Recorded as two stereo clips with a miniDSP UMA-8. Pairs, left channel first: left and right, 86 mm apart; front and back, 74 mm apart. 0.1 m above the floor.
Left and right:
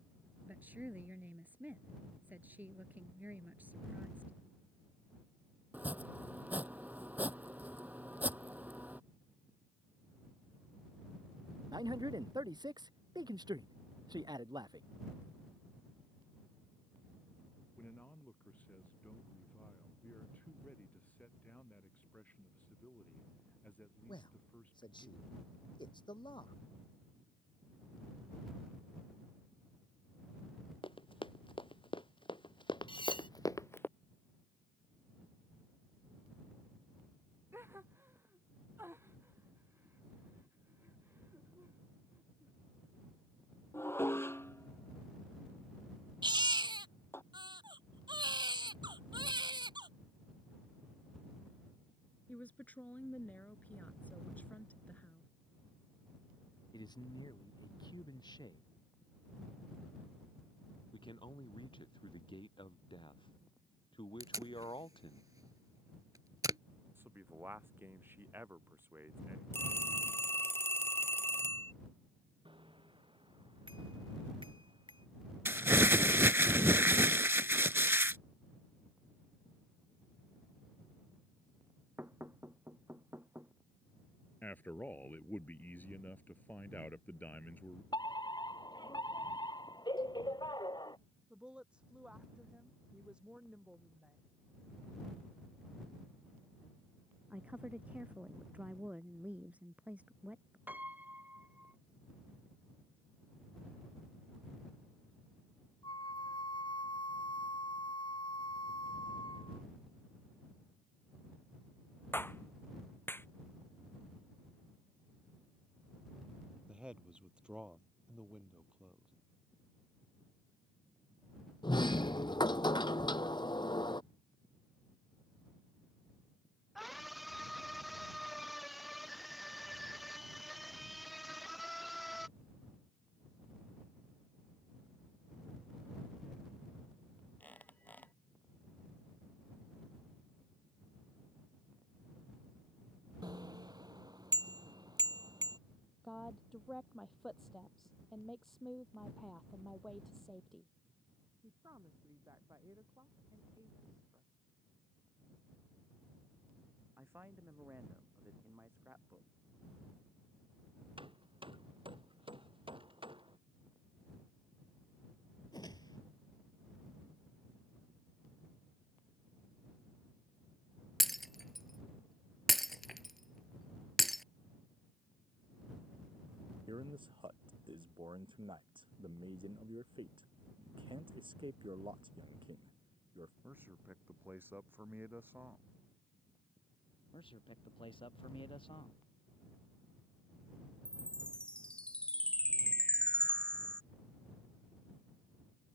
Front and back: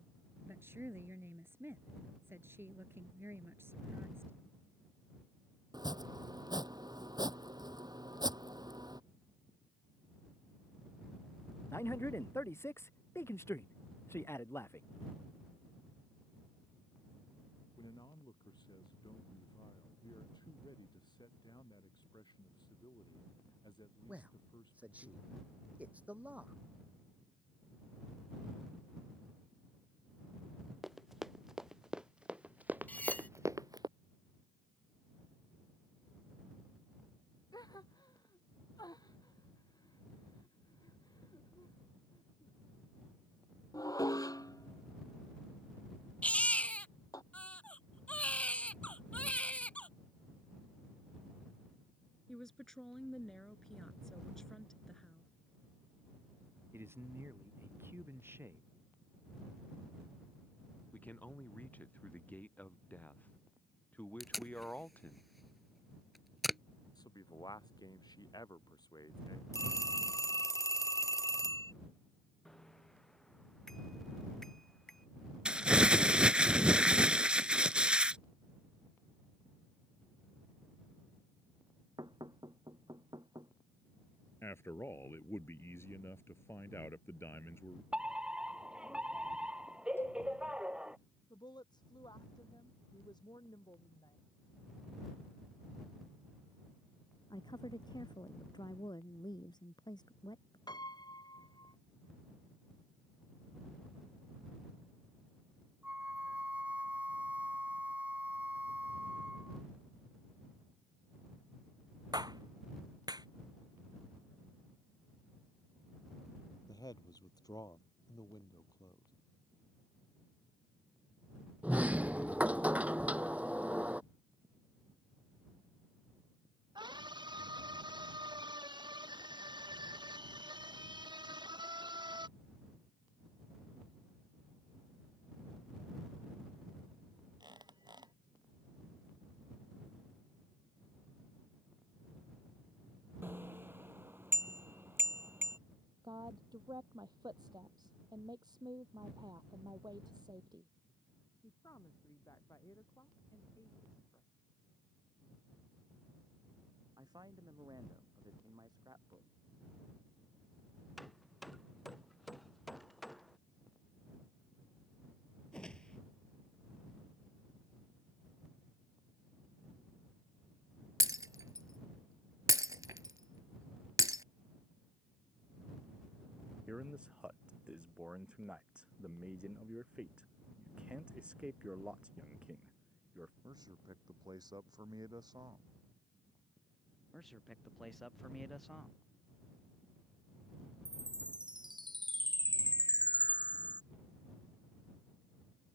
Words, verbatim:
"But surely your name is Smith," said she, looking very much surprised. nine hundred thirty-six Beacon Street, she added, laughing. When an onlooker says, "Don't revile," we are too ready to set down that expression of civility as at least well, the first... said she, "it's the law." He was patrolling the narrow piazza which fronted the house. It is nearly a cube in shape. We can only reach it through the gate of death, to which we are Alton. This will be the last game she ever persuades anyone. After all, it would be easy enough to find out if the diamonds were... The bullets flew after him. He was more nimble than they. I covered it carefully with dry wood and leaves and placed wet... The head was withdrawn and the window closed. God, direct my footsteps and make smooth my path and my way to safety. He promised to be back by eight o'clock and ate his breakfast. I find a memorandum of it in my scrapbook. Here in this hut is born tonight the maiden of your fate. You can't escape your lot, young king. Your Mercer picked the place up for me at Assam. Mercer picked the place up for me at Assam.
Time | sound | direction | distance
0.4 | a woman speaking | 145° right | ?
5.7 | chopping | 160° right | ?
11.7 | a man speaking | 55° right | ?
17.8 | a man speaking | 15° left | ?
24.1 | a man speaking | 110° left | ?
30.8 | running footsteps | 95° left | ?
32.9 | cutlery clinking | 70° left | ?
37.5 | a gasp | 30° right | ?
43.7 | dishes clattering | 30° left | ?
46.2 | a baby crying | 70° right | ?
52.3 | a woman speaking | 70° left | ?
56.7 | a man speaking | 125° left | ?
60.9 | a man speaking | 70° left | ?
64.2 | tape being pulled | 90° right | ?
67.0 | a man speaking | 25° right | ?
69.5 | a phone ringing | 35° left | ?
72.5 | a bicycle bell | 80° right | ?
75.5 | crumpling | 115° right | ?
82.0 | knocking | 155° right | ?
84.4 | a man speaking | 30° left | ?
87.9 | a fire alarm | 105° left | ?
90.0 | a cowbell | 55° left | ?
91.3 | a woman speaking | 10° right | ?
97.3 | a woman speaking | 15° right | ?
100.7 | a piano | 20° right | ?
105.8 | a flute | 110° left | ?
112.1 | a clap | 155° left | ?
116.7 | a man speaking | 15° right | ?
121.6 | a sliding door | 110° left | ?
126.8 | a scream | straight behind | ?
137.4 | a squeak | 160° left | ?
143.2 | a bicycle bell | 120° right | ?
146.0 | a woman speaking | 175° left | ?
151.4 | a woman speaking | 40° right | ?
157.0 | a woman speaking | 155° right | ?
161.0 | hammering | 90° right | ?
165.5 | a whoosh | 75° left | ?
171.0 | breaking glass | straight behind | ?
176.7 | a man speaking | 105° right | ?
183.4 | a man speaking | 155° right | ?
187.1 | a man speaking | 90° left | ?
190.8 | a chime | 170° left | ?